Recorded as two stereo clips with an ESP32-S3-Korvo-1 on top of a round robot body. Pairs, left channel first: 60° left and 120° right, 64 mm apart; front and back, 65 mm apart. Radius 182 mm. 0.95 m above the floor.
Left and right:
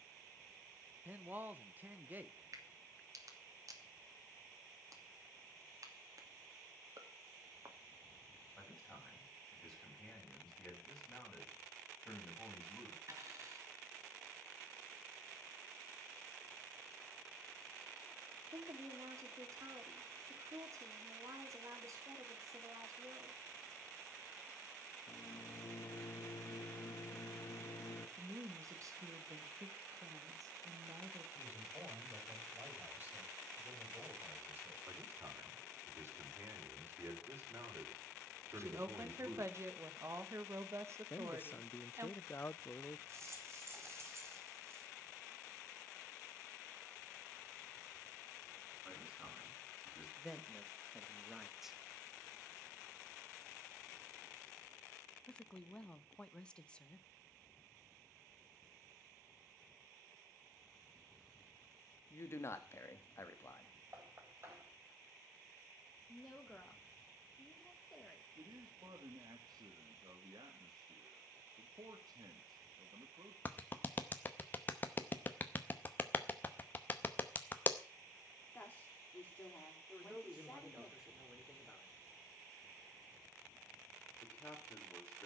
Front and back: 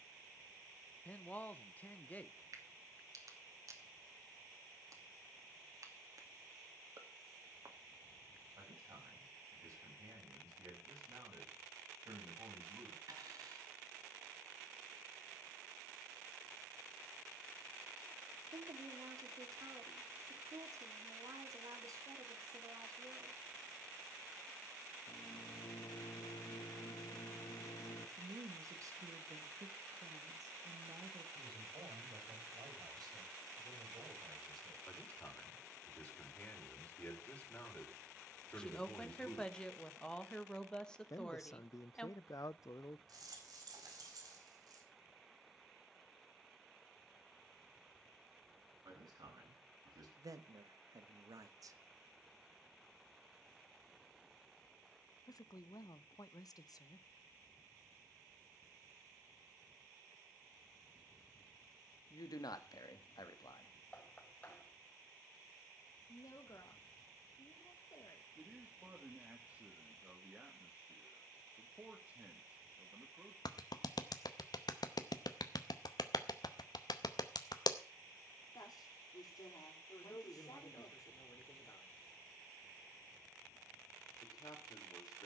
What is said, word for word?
ten walls and ten gates. By this time, his companions he had dismounted, turning the ponies loose. Think of the amount of brutality, the cruelty, and the lies allowed to spread over the civilized world. The moon was obscured by thick clouds, and neither he was informed that the lighthouse of Gold was hit. By this time, with his companions, he had dismounted. She opened her budget with all her robust authority. Then the sunbeam played about the little. By this time, this Ventnor had been right. Perfectly well, quite rested, sir. You do not, Perry, I replied. No, girl. You have Perry. It is but an accident of the atmosphere, the portent of an approach. Thus, we still have There was no reason why the doctor should know anything about it. The captain was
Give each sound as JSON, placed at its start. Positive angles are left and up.
{"t": 1.1, "sound": "a man speaking", "azimuth_deg": -60, "distance_m": 0.9}
{"t": 2.5, "sound": "a crack", "azimuth_deg": -150, "distance_m": 3.0}
{"t": 8.6, "sound": "a man speaking", "azimuth_deg": 145, "distance_m": 8.0}
{"t": 13.1, "sound": "a dropped coin", "azimuth_deg": -160, "distance_m": 4.5}
{"t": 18.5, "sound": "a woman speaking", "azimuth_deg": -155, "distance_m": 3.0}
{"t": 25.1, "sound": "a microwave", "azimuth_deg": 20, "distance_m": 1.1}
{"t": 28.2, "sound": "a woman speaking", "azimuth_deg": -150, "distance_m": 2.0}
{"t": 31.4, "sound": "a man speaking", "azimuth_deg": 180, "distance_m": 6.5}
{"t": 34.9, "sound": "a man speaking", "azimuth_deg": -65, "distance_m": 5.0}
{"t": 38.6, "sound": "a woman speaking", "azimuth_deg": -75, "distance_m": 1.5}
{"t": 41.1, "sound": "a man speaking", "azimuth_deg": 10, "distance_m": 0.5}
{"t": 43.1, "sound": "a rattle", "azimuth_deg": -165, "distance_m": 4.5}
{"t": 48.9, "sound": "a man speaking", "azimuth_deg": 165, "distance_m": 8.5}
{"t": 50.2, "sound": "a man speaking", "azimuth_deg": 155, "distance_m": 1.5}
{"t": 55.3, "sound": "a woman speaking", "azimuth_deg": -15, "distance_m": 1.0}
{"t": 62.1, "sound": "a man speaking", "azimuth_deg": 10, "distance_m": 1.6}
{"t": 63.9, "sound": "knocking", "azimuth_deg": -65, "distance_m": 5.5}
{"t": 66.1, "sound": "a woman speaking", "azimuth_deg": -20, "distance_m": 1.9}
{"t": 68.3, "sound": "a man speaking", "azimuth_deg": -105, "distance_m": 2.0}
{"t": 73.5, "sound": "a clap", "azimuth_deg": -5, "distance_m": 0.8}
{"t": 78.5, "sound": "a woman speaking", "azimuth_deg": -5, "distance_m": 4.5}
{"t": 79.9, "sound": "a man speaking", "azimuth_deg": -35, "distance_m": 4.0}
{"t": 84.2, "sound": "a man speaking", "azimuth_deg": -5, "distance_m": 4.0}